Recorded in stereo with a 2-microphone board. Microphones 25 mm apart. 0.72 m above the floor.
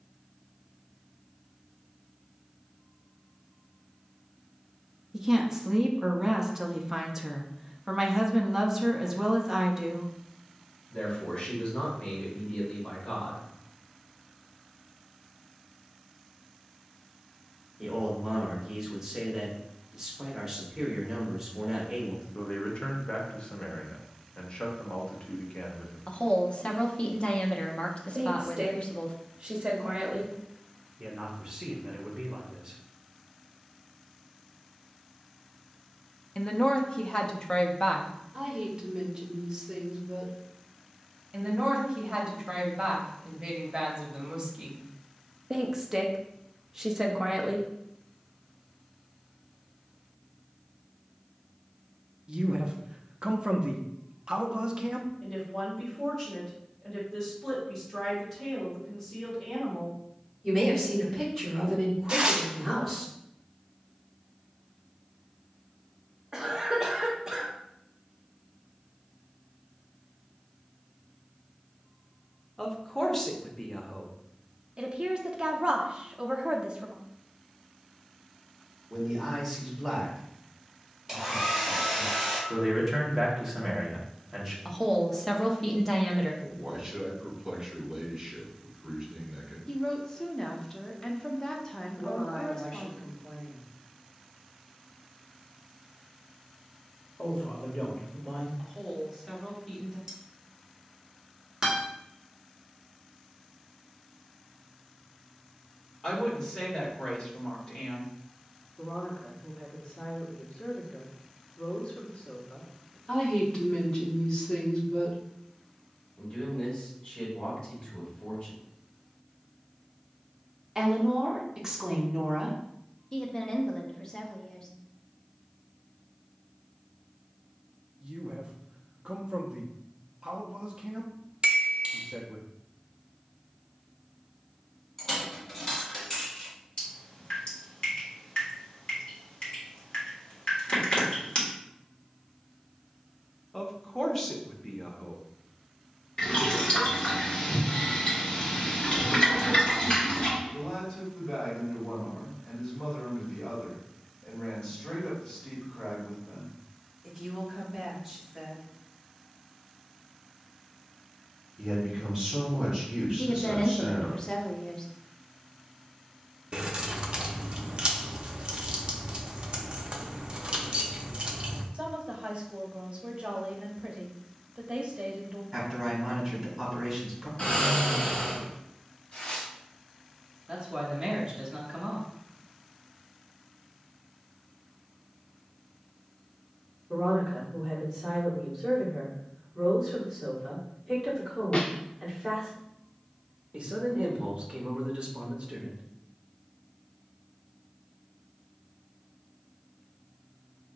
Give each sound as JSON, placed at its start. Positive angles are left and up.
{"t": 5.1, "sound": "a woman speaking", "side_deg": -15, "distance_m": 0.5}
{"t": 10.9, "sound": "a man speaking", "side_deg": 40, "distance_m": 1.4}
{"t": 17.8, "sound": "a man speaking", "side_deg": -15, "distance_m": 1.0}
{"t": 22.4, "sound": "a man speaking", "side_deg": 45, "distance_m": 0.8}
{"t": 26.1, "sound": "a woman speaking", "side_deg": 45, "distance_m": 0.6}
{"t": 28.1, "sound": "a woman speaking", "side_deg": -40, "distance_m": 0.9}
{"t": 31.0, "sound": "a man speaking", "side_deg": -30, "distance_m": 1.3}
{"t": 36.4, "sound": "a woman speaking", "side_deg": 35, "distance_m": 0.5}
{"t": 38.3, "sound": "a woman speaking", "side_deg": -30, "distance_m": 1.0}
{"t": 41.3, "sound": "a woman speaking", "side_deg": -35, "distance_m": 1.1}
{"t": 45.5, "sound": "a woman speaking", "side_deg": -15, "distance_m": 0.6}
{"t": 52.3, "sound": "a man speaking", "side_deg": -35, "distance_m": 0.5}
{"t": 55.2, "sound": "a woman speaking", "side_deg": 15, "distance_m": 1.8}
{"t": 60.4, "sound": "a woman speaking", "side_deg": 10, "distance_m": 2.0}
{"t": 62.1, "sound": "tearing paper", "side_deg": -40, "distance_m": 0.7}
{"t": 66.3, "sound": "a cough", "side_deg": -25, "distance_m": 1.0}
{"t": 72.6, "sound": "a man speaking", "side_deg": 15, "distance_m": 0.7}
{"t": 74.8, "sound": "a woman speaking", "side_deg": -40, "distance_m": 0.6}
{"t": 78.9, "sound": "a man speaking", "side_deg": 10, "distance_m": 2.0}
{"t": 81.1, "sound": "a hair dryer", "side_deg": -5, "distance_m": 1.6}
{"t": 82.5, "sound": "a man speaking", "side_deg": 0, "distance_m": 1.3}
{"t": 84.7, "sound": "a woman speaking", "side_deg": 10, "distance_m": 0.7}
{"t": 86.4, "sound": "a man speaking", "side_deg": -25, "distance_m": 1.6}
{"t": 89.7, "sound": "a woman speaking", "side_deg": 25, "distance_m": 0.6}
{"t": 92.0, "sound": "a man speaking", "side_deg": 45, "distance_m": 1.4}
{"t": 97.2, "sound": "a man speaking", "side_deg": 55, "distance_m": 1.3}
{"t": 98.6, "sound": "a woman speaking", "side_deg": -5, "distance_m": 1.4}
{"t": 100.1, "sound": "cutlery clinking", "side_deg": -20, "distance_m": 1.3}
{"t": 101.6, "sound": "a guitar", "side_deg": -25, "distance_m": 1.7}
{"t": 106.0, "sound": "a woman speaking", "side_deg": 35, "distance_m": 1.8}
{"t": 108.8, "sound": "a woman speaking", "side_deg": 50, "distance_m": 1.1}
{"t": 113.1, "sound": "a woman speaking", "side_deg": 30, "distance_m": 0.8}
{"t": 116.2, "sound": "a man speaking", "side_deg": 40, "distance_m": 1.7}
{"t": 120.8, "sound": "a woman speaking", "side_deg": -15, "distance_m": 1.0}
{"t": 123.1, "sound": "a woman speaking", "side_deg": 25, "distance_m": 0.6}
{"t": 128.0, "sound": "a man speaking", "side_deg": -30, "distance_m": 0.5}
{"t": 131.4, "sound": "a chime", "side_deg": -45, "distance_m": 0.7}
{"t": 135.0, "sound": "a dropped coin", "side_deg": 15, "distance_m": 1.7}
{"t": 136.8, "sound": "dripping", "side_deg": 45, "distance_m": 1.4}
{"t": 143.5, "sound": "a man speaking", "side_deg": 20, "distance_m": 0.7}
{"t": 146.2, "sound": "boiling", "side_deg": 35, "distance_m": 1.5}
{"t": 150.4, "sound": "a man speaking", "side_deg": 30, "distance_m": 2.0}
{"t": 157.0, "sound": "a woman speaking", "side_deg": -15, "distance_m": 1.5}
{"t": 161.6, "sound": "a man speaking", "side_deg": -10, "distance_m": 2.0}
{"t": 163.2, "sound": "a woman speaking", "side_deg": 30, "distance_m": 0.6}
{"t": 166.5, "sound": "keys jangling", "side_deg": -40, "distance_m": 0.6}
{"t": 171.7, "sound": "a woman speaking", "side_deg": -45, "distance_m": 1.0}
{"t": 175.5, "sound": "a man speaking", "side_deg": -10, "distance_m": 2.0}
{"t": 177.4, "sound": "snoring", "side_deg": 55, "distance_m": 1.5}
{"t": 179.1, "sound": "tearing paper", "side_deg": 40, "distance_m": 1.4}
{"t": 180.5, "sound": "a man speaking", "side_deg": -40, "distance_m": 1.3}
{"t": 186.9, "sound": "a woman speaking", "side_deg": 5, "distance_m": 1.7}
{"t": 191.5, "sound": "a snare drum", "side_deg": 45, "distance_m": 0.7}
{"t": 193.5, "sound": "a man speaking", "side_deg": -45, "distance_m": 0.8}